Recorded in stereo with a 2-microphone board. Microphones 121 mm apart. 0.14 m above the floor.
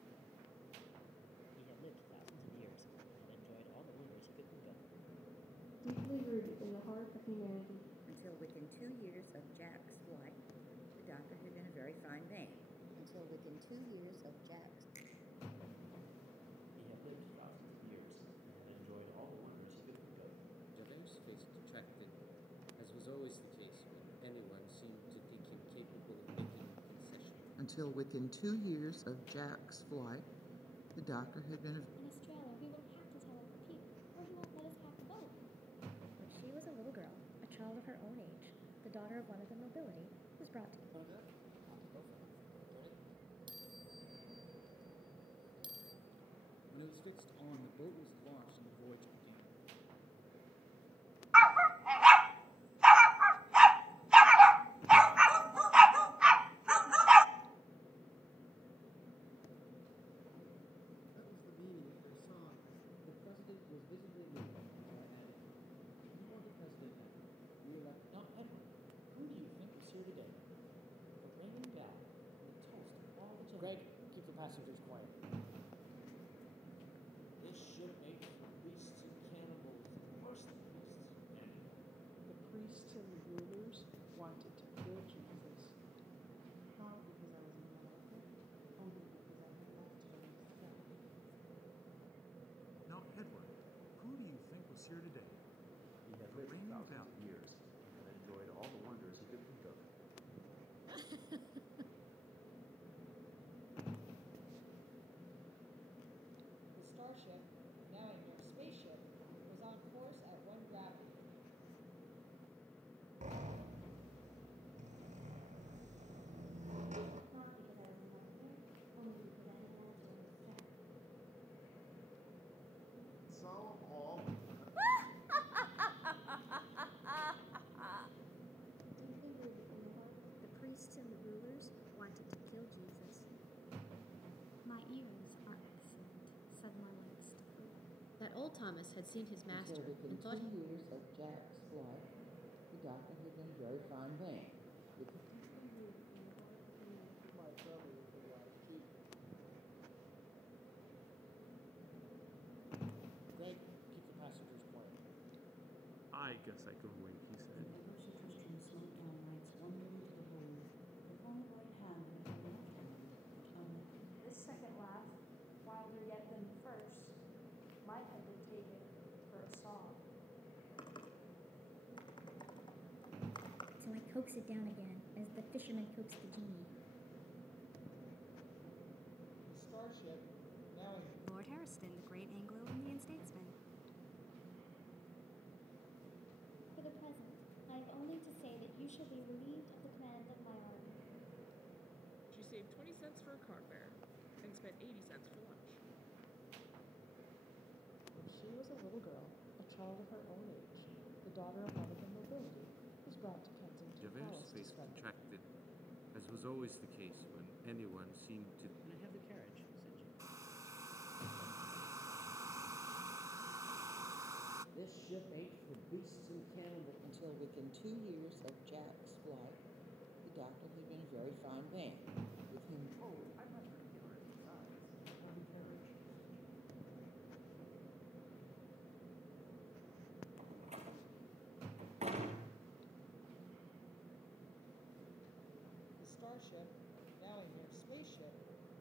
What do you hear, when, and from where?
1.6 s a man speaking: 65° left (ahead or behind), 2.5 m
5.8 s a woman speaking: 30° left (ahead or behind), 6.5 m
8.1 s a woman speaking: 15° left (ahead or behind), 3 m
13.0 s a woman speaking: 30° right (ahead or behind), 2.5 m
14.9 s a finger snap: 75° left (ahead or behind), 7 m
16.8 s a man speaking: 70° right (ahead or behind), 9 m
20.8 s a man speaking: 40° left (ahead or behind), 3 m
27.6 s a woman speaking: 30° left (ahead or behind), 1.3 m
32.0 s a woman speaking: 50° left (ahead or behind), 4 m
36.2 s a woman speaking: 15° right (ahead or behind), 2.5 m
40.9 s a bicycle bell: 40° right (ahead or behind), 4 m
46.7 s a man speaking: 45° left (ahead or behind), 2.5 m
51.3 s a dog barking: 5° right (ahead or behind), 0.6 m
61.1 s a man speaking: 40° left (ahead or behind), 2.5 m
63.0 s a man speaking: 40° left (ahead or behind), 3.5 m
68.1 s a man speaking: 55° right (ahead or behind), 6 m
73.6 s a man speaking: 30° right (ahead or behind), 3.5 m
77.4 s a man speaking: 65° left (ahead or behind), 5.5 m
82.3 s a woman speaking: 10° right (ahead or behind), 4 m
86.8 s a woman speaking: 40° right (ahead or behind), 6.5 m
92.9 s a man speaking: 25° left (ahead or behind), 1.8 m
96.1 s a man speaking: 15° right (ahead or behind), 5.5 m
100.9 s a giggle: 35° right (ahead or behind), 1.1 m
106.8 s a woman speaking: 65° right (ahead or behind), 5.5 m
113.2 s a sliding door: 75° right (ahead or behind), 3.5 m
117.3 s a woman speaking: 65° right (ahead or behind), 9 m
123.2 s a man speaking: 25° left (ahead or behind), 8 m
124.8 s a giggle: 15° right (ahead or behind), 1.4 m
129.0 s a woman speaking: 65° right (ahead or behind), 7 m
130.4 s a woman speaking: 25° left (ahead or behind), 2.0 m
134.7 s a woman speaking: 45° left (ahead or behind), 2 m
138.2 s a woman speaking: 40° left (ahead or behind), 2 m
139.5 s a woman speaking: 45° right (ahead or behind), 4.5 m
145.3 s a woman speaking: 75° left (ahead or behind), 4 m
147.3 s a woman speaking: 25° right (ahead or behind), 5.5 m
153.4 s a man speaking: 45° right (ahead or behind), 4 m
156.1 s a woman speaking: 25° right (ahead or behind), 1.4 m
157.5 s a woman speaking: 55° left (ahead or behind), 9 m
164.2 s a woman speaking: 20° left (ahead or behind), 10 m
170.8 s typing on a keyboard: 40° left (ahead or behind), 3 m
173.8 s a woman speaking: 15° right (ahead or behind), 2.5 m
179.5 s a woman speaking: 35° left (ahead or behind), 5 m
181.2 s a woman speaking: centre (ahead or behind), 1.0 m
186.8 s a woman speaking: 70° left (ahead or behind), 5 m
192.3 s a woman speaking: 10° left (ahead or behind), 2 m
198.2 s a woman speaking: 30° left (ahead or behind), 4.5 m
204.0 s a man speaking: 15° right (ahead or behind), 1.2 m
208.8 s a man speaking: centre (ahead or behind), 2.5 m
210.2 s a hair dryer: 25° right (ahead or behind), 0.6 m
214.8 s a man speaking: 25° left (ahead or behind), 3 m
217.0 s a woman speaking: 55° right (ahead or behind), 3.5 m
223.0 s a man speaking: 15° right (ahead or behind), 9 m
225.0 s a man speaking: 55° left (ahead or behind), 8 m
230.4 s a door slam: 70° right (ahead or behind), 7 m
236.0 s a woman speaking: 35° left (ahead or behind), 3 m